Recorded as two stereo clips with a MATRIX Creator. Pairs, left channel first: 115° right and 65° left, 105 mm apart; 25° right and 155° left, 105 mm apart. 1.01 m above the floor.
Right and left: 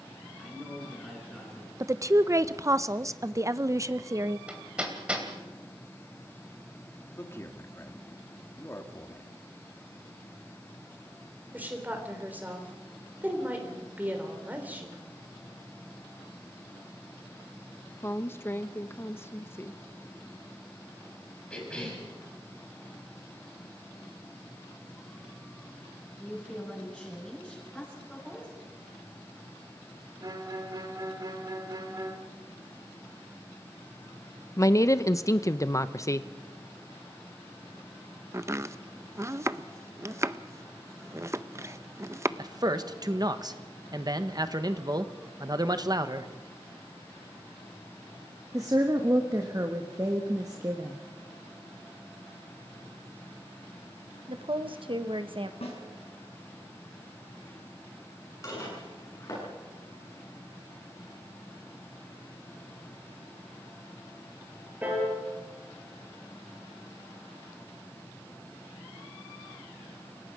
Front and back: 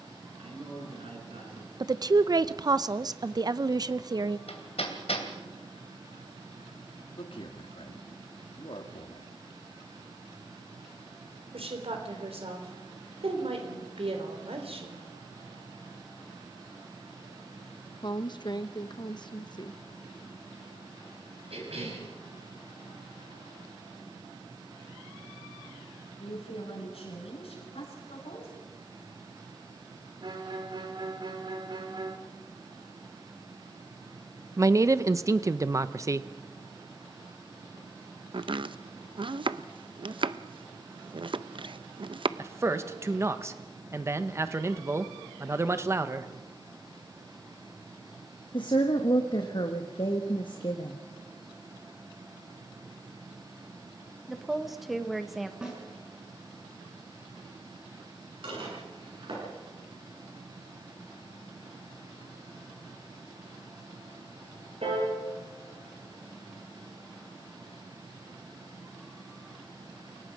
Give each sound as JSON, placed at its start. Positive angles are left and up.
{"t": 0.4, "sound": "a man speaking", "azimuth_deg": 160, "distance_m": 9.5}
{"t": 1.8, "sound": "a woman speaking", "azimuth_deg": 120, "distance_m": 0.5}
{"t": 4.5, "sound": "hammering", "azimuth_deg": -10, "distance_m": 3.0}
{"t": 7.2, "sound": "a man speaking", "azimuth_deg": -50, "distance_m": 2.0}
{"t": 11.5, "sound": "a woman speaking", "azimuth_deg": 140, "distance_m": 3.5}
{"t": 18.0, "sound": "a woman speaking", "azimuth_deg": -55, "distance_m": 1.0}
{"t": 21.5, "sound": "a cough", "azimuth_deg": 170, "distance_m": 6.0}
{"t": 26.2, "sound": "a woman speaking", "azimuth_deg": -30, "distance_m": 8.0}
{"t": 30.2, "sound": "a violin", "azimuth_deg": 115, "distance_m": 1.8}
{"t": 34.6, "sound": "a man speaking", "azimuth_deg": -155, "distance_m": 0.7}
{"t": 38.3, "sound": "chopping", "azimuth_deg": 130, "distance_m": 0.6}
{"t": 42.4, "sound": "a man speaking", "azimuth_deg": 105, "distance_m": 1.2}
{"t": 48.5, "sound": "a woman speaking", "azimuth_deg": 10, "distance_m": 1.4}
{"t": 54.3, "sound": "a woman speaking", "azimuth_deg": 70, "distance_m": 1.3}
{"t": 55.6, "sound": "a snare drum", "azimuth_deg": -120, "distance_m": 5.5}
{"t": 58.4, "sound": "dishes clattering", "azimuth_deg": -170, "distance_m": 8.5}
{"t": 64.8, "sound": "a piano", "azimuth_deg": 140, "distance_m": 6.5}